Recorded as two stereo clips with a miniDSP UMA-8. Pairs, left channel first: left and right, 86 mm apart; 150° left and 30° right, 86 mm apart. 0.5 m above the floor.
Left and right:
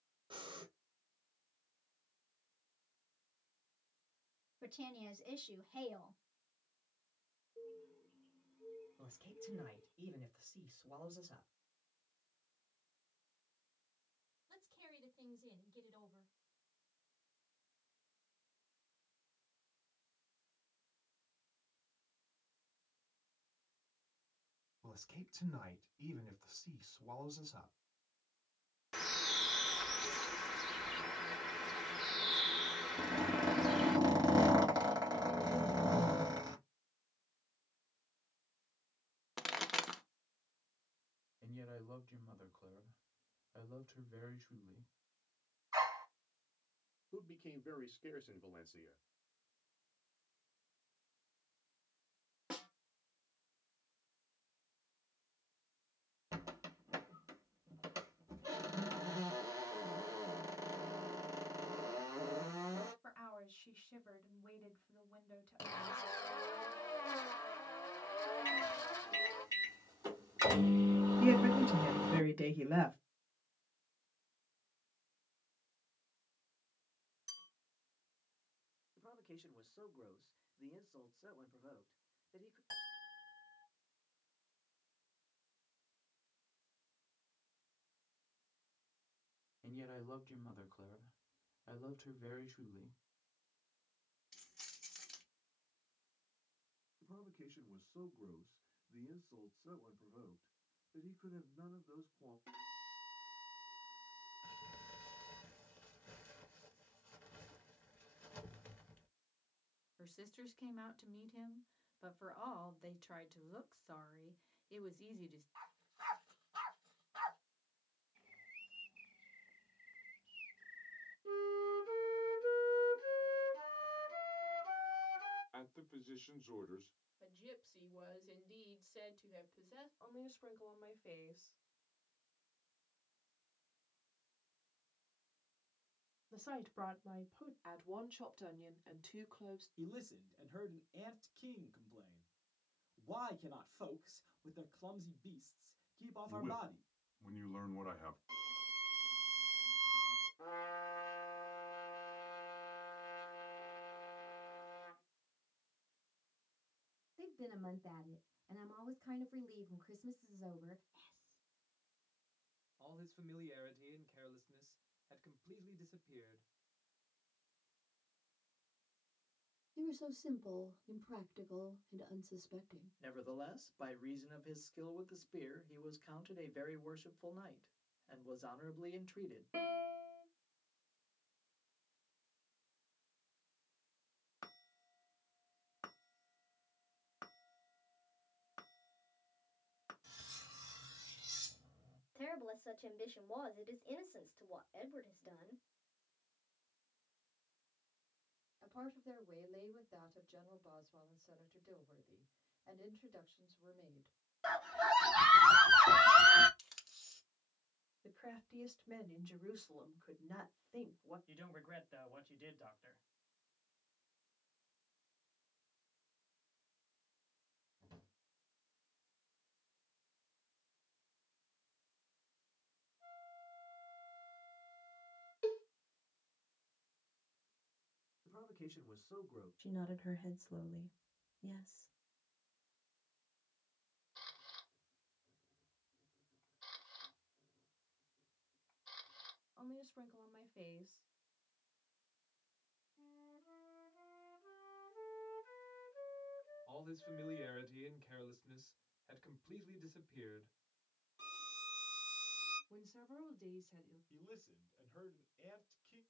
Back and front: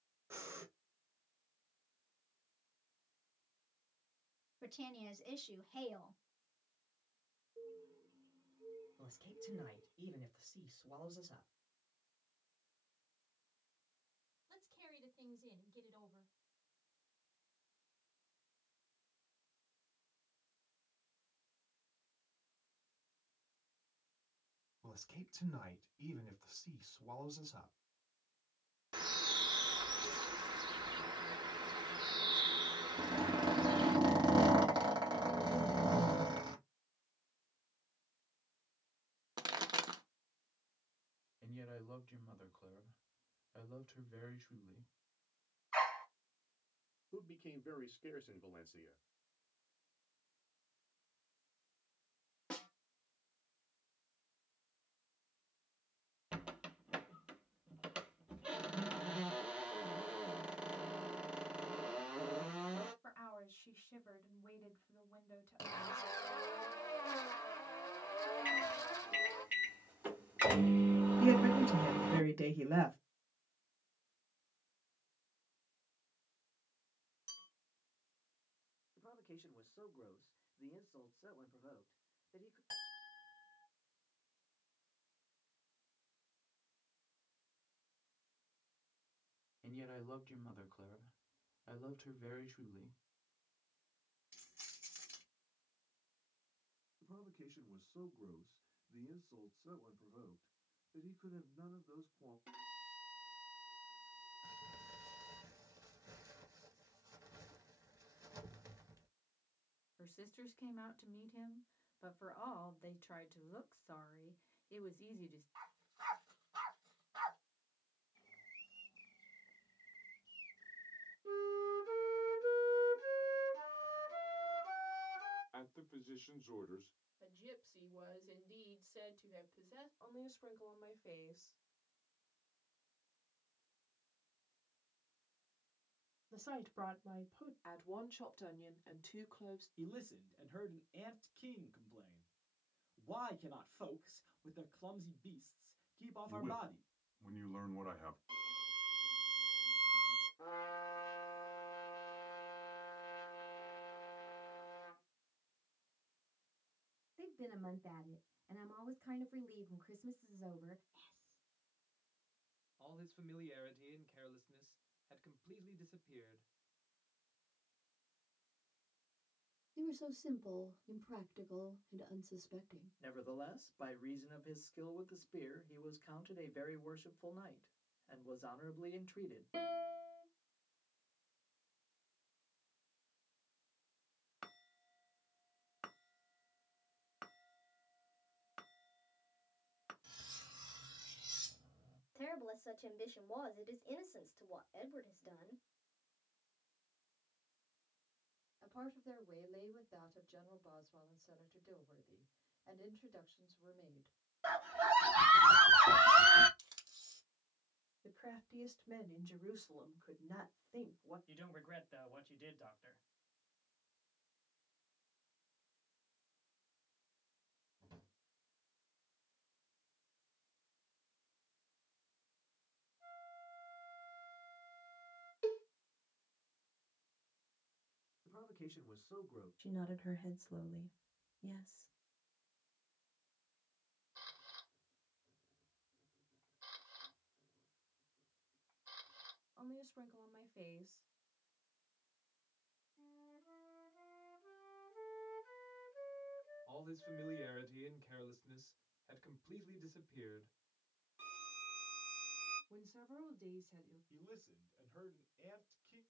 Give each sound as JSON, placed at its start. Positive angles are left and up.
{"t": 0.3, "sound": "breathing", "azimuth_deg": -90, "distance_m": 0.5}
{"t": 4.6, "sound": "a woman speaking", "azimuth_deg": -115, "distance_m": 1.1}
{"t": 7.6, "sound": "a bird", "azimuth_deg": 10, "distance_m": 0.8}
{"t": 9.0, "sound": "a man speaking", "azimuth_deg": -40, "distance_m": 1.2}
{"t": 14.5, "sound": "a woman speaking", "azimuth_deg": -65, "distance_m": 1.5}
{"t": 24.8, "sound": "a man speaking", "azimuth_deg": -60, "distance_m": 1.7}
{"t": 28.9, "sound": "a bird", "azimuth_deg": 0, "distance_m": 0.6}
{"t": 33.0, "sound": "a zipper", "azimuth_deg": -50, "distance_m": 1.2}
{"t": 39.4, "sound": "a pop", "azimuth_deg": -5, "distance_m": 0.5}
{"t": 41.4, "sound": "a woman speaking", "azimuth_deg": -110, "distance_m": 1.5}
{"t": 45.7, "sound": "a dog barking", "azimuth_deg": -135, "distance_m": 0.8}
{"t": 47.1, "sound": "a man speaking", "azimuth_deg": 120, "distance_m": 0.7}
{"t": 52.5, "sound": "a snare drum", "azimuth_deg": -150, "distance_m": 0.8}
{"t": 56.3, "sound": "a squeak", "azimuth_deg": -100, "distance_m": 0.6}
{"t": 63.0, "sound": "a woman speaking", "azimuth_deg": 145, "distance_m": 1.4}
{"t": 65.6, "sound": "a zipper", "azimuth_deg": 125, "distance_m": 0.8}
{"t": 68.5, "sound": "a microwave", "azimuth_deg": -90, "distance_m": 1.5}
{"t": 71.2, "sound": "a woman speaking", "azimuth_deg": -50, "distance_m": 0.7}
{"t": 77.3, "sound": "a bell", "azimuth_deg": -55, "distance_m": 1.5}
{"t": 79.0, "sound": "a man speaking", "azimuth_deg": 175, "distance_m": 0.8}
{"t": 82.7, "sound": "a clink", "azimuth_deg": -60, "distance_m": 1.2}
{"t": 89.6, "sound": "a woman speaking", "azimuth_deg": 90, "distance_m": 0.9}
{"t": 94.3, "sound": "keys jangling", "azimuth_deg": 5, "distance_m": 0.8}
{"t": 97.0, "sound": "a man speaking", "azimuth_deg": -45, "distance_m": 1.0}
{"t": 102.5, "sound": "a violin", "azimuth_deg": -80, "distance_m": 1.1}
{"t": 104.4, "sound": "crumpling", "azimuth_deg": 15, "distance_m": 1.0}
{"t": 110.0, "sound": "a woman speaking", "azimuth_deg": 180, "distance_m": 0.7}
{"t": 115.5, "sound": "a dog barking", "azimuth_deg": -65, "distance_m": 1.3}
{"t": 118.2, "sound": "a bird", "azimuth_deg": -170, "distance_m": 0.7}
{"t": 121.2, "sound": "a flute", "azimuth_deg": -75, "distance_m": 1.0}
{"t": 125.5, "sound": "a man speaking", "azimuth_deg": 145, "distance_m": 0.7}
{"t": 127.2, "sound": "a woman speaking", "azimuth_deg": 0, "distance_m": 1.4}
{"t": 130.0, "sound": "a woman speaking", "azimuth_deg": 135, "distance_m": 0.9}
{"t": 136.3, "sound": "a woman speaking", "azimuth_deg": -30, "distance_m": 1.3}
{"t": 137.6, "sound": "a woman speaking", "azimuth_deg": -160, "distance_m": 1.1}
{"t": 139.8, "sound": "a man speaking", "azimuth_deg": -85, "distance_m": 1.0}
{"t": 146.3, "sound": "a man speaking", "azimuth_deg": 25, "distance_m": 0.9}
{"t": 148.3, "sound": "a violin", "azimuth_deg": -45, "distance_m": 0.8}
{"t": 150.4, "sound": "a trumpet", "azimuth_deg": 120, "distance_m": 0.6}
{"t": 157.2, "sound": "a woman speaking", "azimuth_deg": -80, "distance_m": 1.0}
{"t": 160.9, "sound": "whispering", "azimuth_deg": -55, "distance_m": 1.2}
{"t": 162.8, "sound": "a man speaking", "azimuth_deg": -95, "distance_m": 0.8}
{"t": 169.8, "sound": "a woman speaking", "azimuth_deg": -60, "distance_m": 1.3}
{"t": 173.0, "sound": "a man speaking", "azimuth_deg": 170, "distance_m": 0.8}
{"t": 179.5, "sound": "a piano", "azimuth_deg": -30, "distance_m": 1.0}
{"t": 184.4, "sound": "a chime", "azimuth_deg": 65, "distance_m": 0.7}
{"t": 190.0, "sound": "cutlery clinking", "azimuth_deg": -50, "distance_m": 1.1}
{"t": 192.2, "sound": "a woman speaking", "azimuth_deg": 135, "distance_m": 0.9}
{"t": 198.6, "sound": "a woman speaking", "azimuth_deg": -50, "distance_m": 1.6}
{"t": 204.4, "sound": "a scream", "azimuth_deg": -20, "distance_m": 0.7}
{"t": 206.6, "sound": "tape being pulled", "azimuth_deg": 0, "distance_m": 0.8}
{"t": 208.0, "sound": "a woman speaking", "azimuth_deg": -15, "distance_m": 1.3}
{"t": 211.3, "sound": "a man speaking", "azimuth_deg": -135, "distance_m": 1.2}
{"t": 217.8, "sound": "a drawer", "azimuth_deg": -60, "distance_m": 1.2}
{"t": 223.0, "sound": "a flute", "azimuth_deg": -85, "distance_m": 0.8}
{"t": 225.4, "sound": "a cowbell", "azimuth_deg": 125, "distance_m": 0.9}
{"t": 228.2, "sound": "a man speaking", "azimuth_deg": 110, "distance_m": 1.1}
{"t": 229.6, "sound": "a woman speaking", "azimuth_deg": 115, "distance_m": 1.3}
{"t": 234.2, "sound": "a camera shutter", "azimuth_deg": 5, "distance_m": 1.0}
{"t": 239.6, "sound": "a woman speaking", "azimuth_deg": -35, "distance_m": 0.8}
{"t": 243.0, "sound": "a flute", "azimuth_deg": 75, "distance_m": 1.1}
{"t": 246.7, "sound": "a man speaking", "azimuth_deg": -10, "distance_m": 1.4}
{"t": 251.2, "sound": "a violin", "azimuth_deg": -80, "distance_m": 1.2}
{"t": 252.7, "sound": "a woman speaking", "azimuth_deg": 0, "distance_m": 1.0}
{"t": 254.1, "sound": "a man speaking", "azimuth_deg": 15, "distance_m": 1.5}